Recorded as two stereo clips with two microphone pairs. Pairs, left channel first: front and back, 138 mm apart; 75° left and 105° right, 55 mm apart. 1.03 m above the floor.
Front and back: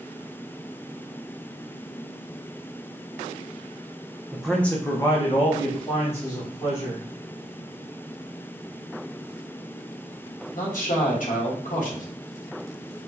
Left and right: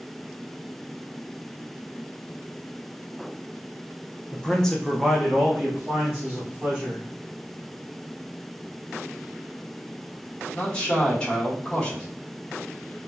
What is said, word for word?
The prince had provided all the appliances of pleasure. Not shy, child, cautious.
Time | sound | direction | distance
4.3 | a man speaking | 110° left | 0.7 m
10.5 | a man speaking | 5° left | 1.2 m